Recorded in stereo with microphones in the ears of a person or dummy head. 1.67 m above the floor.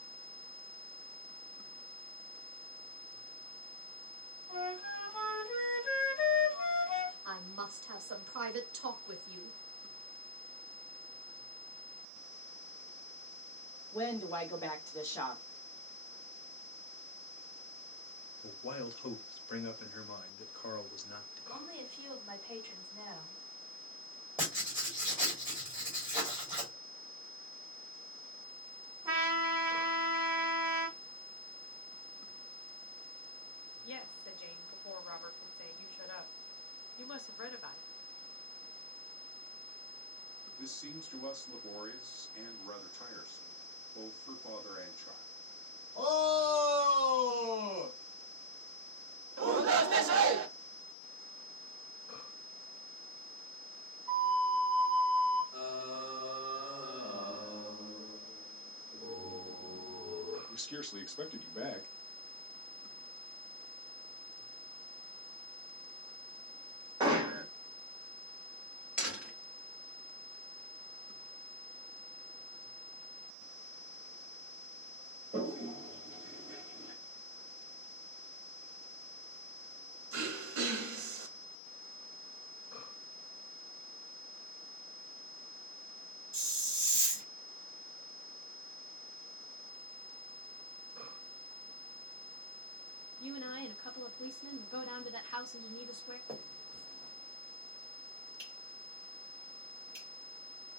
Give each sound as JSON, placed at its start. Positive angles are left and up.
{"t": 4.5, "sound": "a flute", "side_deg": 50, "distance_m": 1.4}
{"t": 7.2, "sound": "a woman speaking", "side_deg": -90, "distance_m": 0.9}
{"t": 13.9, "sound": "a woman speaking", "side_deg": 15, "distance_m": 0.9}
{"t": 18.4, "sound": "a man speaking", "side_deg": 55, "distance_m": 0.7}
{"t": 21.5, "sound": "a woman speaking", "side_deg": -15, "distance_m": 1.5}
{"t": 24.4, "sound": "writing", "side_deg": -10, "distance_m": 1.4}
{"t": 29.1, "sound": "a trumpet", "side_deg": -20, "distance_m": 1.0}
{"t": 33.8, "sound": "a woman speaking", "side_deg": 70, "distance_m": 0.8}
{"t": 40.6, "sound": "a man speaking", "side_deg": 15, "distance_m": 1.1}
{"t": 46.0, "sound": "a shout", "side_deg": 50, "distance_m": 1.5}
{"t": 49.4, "sound": "a shout", "side_deg": -80, "distance_m": 0.6}
{"t": 54.1, "sound": "a flute", "side_deg": -5, "distance_m": 1.5}
{"t": 55.5, "sound": "singing", "side_deg": -15, "distance_m": 1.1}
{"t": 60.5, "sound": "a man speaking", "side_deg": 0, "distance_m": 0.7}
{"t": 67.0, "sound": "hammering", "side_deg": -20, "distance_m": 1.2}
{"t": 69.0, "sound": "a door slam", "side_deg": -10, "distance_m": 1.1}
{"t": 75.3, "sound": "a toilet flushing", "side_deg": -20, "distance_m": 1.3}
{"t": 80.1, "sound": "throat clearing", "side_deg": -75, "distance_m": 0.8}
{"t": 86.3, "sound": "a hiss", "side_deg": -15, "distance_m": 1.2}
{"t": 93.2, "sound": "a woman speaking", "side_deg": 30, "distance_m": 0.9}
{"t": 96.3, "sound": "a finger snap", "side_deg": -15, "distance_m": 1.2}